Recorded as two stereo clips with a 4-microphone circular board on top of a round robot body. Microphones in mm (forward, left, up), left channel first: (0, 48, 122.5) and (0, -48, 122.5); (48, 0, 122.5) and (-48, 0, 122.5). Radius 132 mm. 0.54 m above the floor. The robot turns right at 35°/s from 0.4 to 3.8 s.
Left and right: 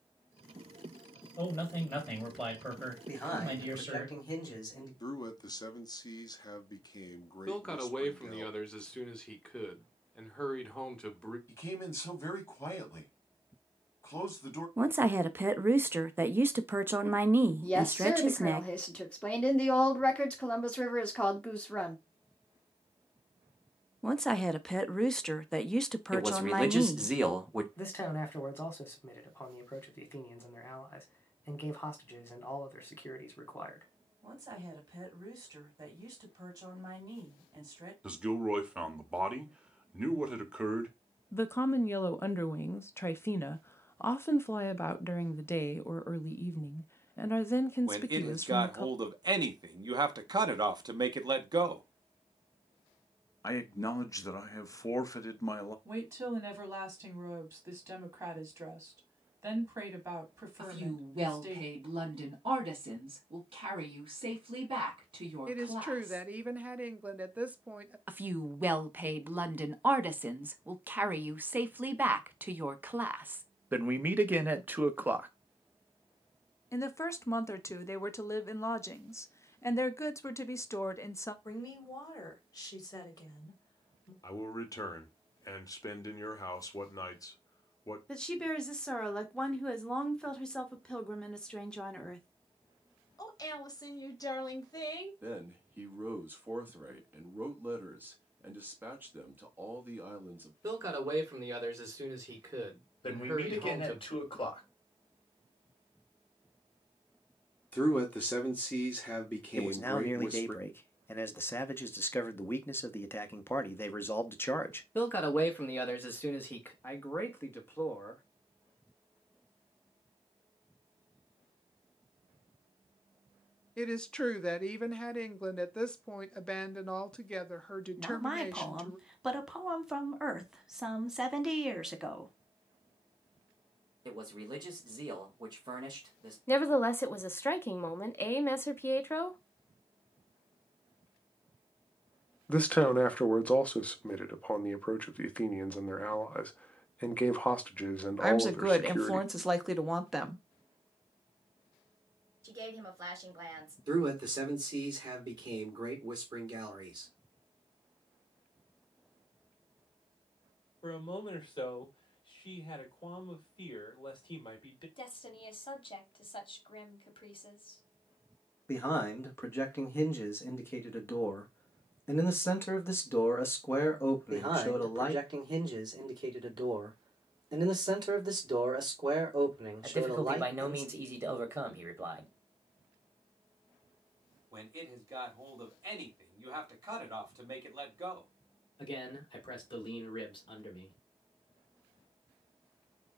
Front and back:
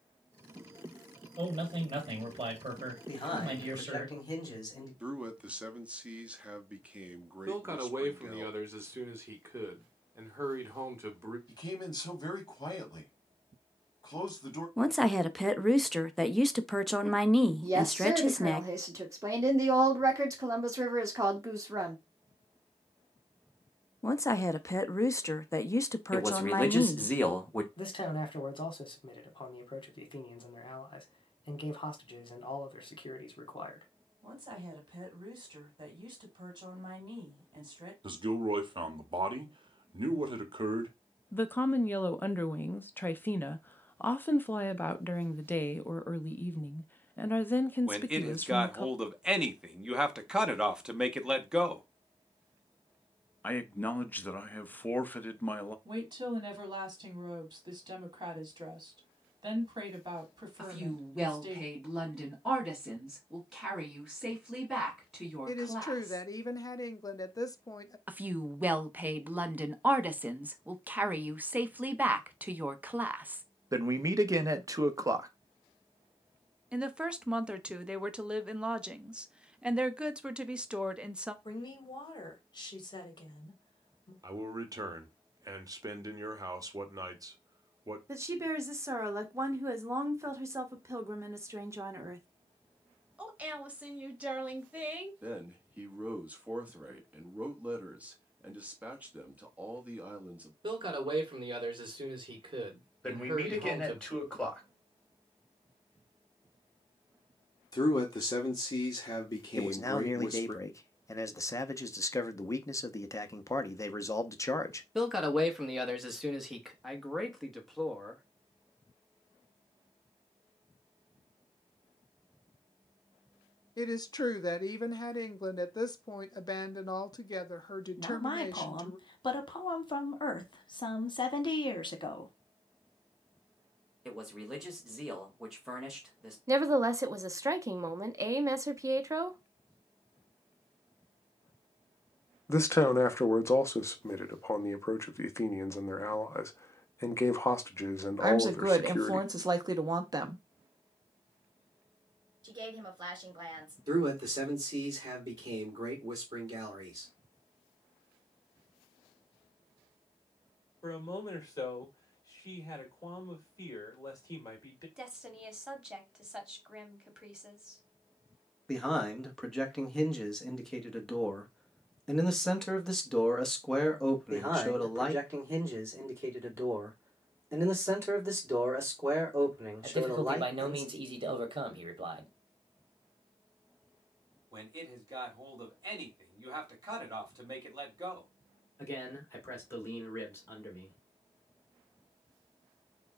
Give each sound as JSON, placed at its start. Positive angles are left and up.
{"t": 1.4, "sound": "a man speaking", "azimuth_deg": 145, "distance_m": 2.5}
{"t": 3.1, "sound": "a man speaking", "azimuth_deg": 20, "distance_m": 2.0}
{"t": 5.0, "sound": "a man speaking", "azimuth_deg": 105, "distance_m": 0.9}
{"t": 7.5, "sound": "a man speaking", "azimuth_deg": 160, "distance_m": 1.3}
{"t": 11.5, "sound": "a man speaking", "azimuth_deg": 35, "distance_m": 1.8}
{"t": 14.8, "sound": "a woman speaking", "azimuth_deg": -85, "distance_m": 0.6}
{"t": 17.6, "sound": "a woman speaking", "azimuth_deg": 160, "distance_m": 1.1}
{"t": 24.0, "sound": "a woman speaking", "azimuth_deg": 10, "distance_m": 0.7}
{"t": 26.1, "sound": "a man speaking", "azimuth_deg": -20, "distance_m": 1.1}
{"t": 27.8, "sound": "a man speaking", "azimuth_deg": 25, "distance_m": 1.5}
{"t": 34.2, "sound": "a woman speaking", "azimuth_deg": -140, "distance_m": 2.0}
{"t": 38.0, "sound": "a man speaking", "azimuth_deg": -165, "distance_m": 1.1}
{"t": 41.3, "sound": "a woman speaking", "azimuth_deg": 50, "distance_m": 0.7}
{"t": 47.9, "sound": "a man speaking", "azimuth_deg": -100, "distance_m": 0.9}
{"t": 53.4, "sound": "a man speaking", "azimuth_deg": 60, "distance_m": 0.7}
{"t": 55.9, "sound": "a woman speaking", "azimuth_deg": -145, "distance_m": 2.0}
{"t": 60.6, "sound": "a woman speaking", "azimuth_deg": -90, "distance_m": 2.0}
{"t": 65.5, "sound": "a woman speaking", "azimuth_deg": -20, "distance_m": 0.7}
{"t": 68.1, "sound": "a woman speaking", "azimuth_deg": -130, "distance_m": 0.7}
{"t": 73.7, "sound": "a man speaking", "azimuth_deg": -150, "distance_m": 0.8}
{"t": 76.7, "sound": "a woman speaking", "azimuth_deg": 110, "distance_m": 0.7}
{"t": 81.5, "sound": "a woman speaking", "azimuth_deg": 40, "distance_m": 1.7}
{"t": 84.2, "sound": "a man speaking", "azimuth_deg": 135, "distance_m": 1.0}
{"t": 88.1, "sound": "a woman speaking", "azimuth_deg": 165, "distance_m": 1.2}
{"t": 93.2, "sound": "a woman speaking", "azimuth_deg": 110, "distance_m": 1.6}
{"t": 95.2, "sound": "a man speaking", "azimuth_deg": -125, "distance_m": 1.3}
{"t": 100.6, "sound": "a man speaking", "azimuth_deg": -145, "distance_m": 2.0}
{"t": 103.0, "sound": "a man speaking", "azimuth_deg": 80, "distance_m": 2.0}
{"t": 107.7, "sound": "a man speaking", "azimuth_deg": 20, "distance_m": 1.0}
{"t": 109.5, "sound": "a man speaking", "azimuth_deg": 35, "distance_m": 0.8}
{"t": 115.0, "sound": "a man speaking", "azimuth_deg": 95, "distance_m": 1.2}
{"t": 116.8, "sound": "a man speaking", "azimuth_deg": 90, "distance_m": 1.3}
{"t": 123.8, "sound": "a woman speaking", "azimuth_deg": 15, "distance_m": 0.7}
{"t": 128.0, "sound": "a woman speaking", "azimuth_deg": -5, "distance_m": 1.2}
{"t": 134.1, "sound": "a man speaking", "azimuth_deg": -95, "distance_m": 1.7}
{"t": 136.5, "sound": "a woman speaking", "azimuth_deg": 145, "distance_m": 0.8}
{"t": 142.5, "sound": "a man speaking", "azimuth_deg": 25, "distance_m": 0.8}
{"t": 148.2, "sound": "a woman speaking", "azimuth_deg": -175, "distance_m": 0.7}
{"t": 152.4, "sound": "a woman speaking", "azimuth_deg": -145, "distance_m": 2.5}
{"t": 153.9, "sound": "a man speaking", "azimuth_deg": -130, "distance_m": 1.9}
{"t": 160.8, "sound": "a man speaking", "azimuth_deg": 55, "distance_m": 1.9}
{"t": 165.0, "sound": "a woman speaking", "azimuth_deg": 100, "distance_m": 1.6}
{"t": 168.7, "sound": "a man speaking", "azimuth_deg": 75, "distance_m": 1.1}
{"t": 174.3, "sound": "a man speaking", "azimuth_deg": -120, "distance_m": 2.0}
{"t": 179.8, "sound": "a man speaking", "azimuth_deg": -155, "distance_m": 1.5}
{"t": 184.5, "sound": "a man speaking", "azimuth_deg": -135, "distance_m": 2.0}
{"t": 188.8, "sound": "a man speaking", "azimuth_deg": 60, "distance_m": 2.0}